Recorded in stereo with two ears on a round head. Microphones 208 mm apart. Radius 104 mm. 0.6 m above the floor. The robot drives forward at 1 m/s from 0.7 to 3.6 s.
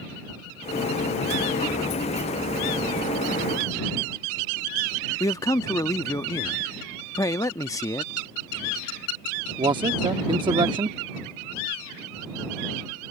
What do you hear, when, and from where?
5.2 s a man speaking: 15° left (ahead or behind)
9.6 s a man speaking: 20° right (ahead or behind)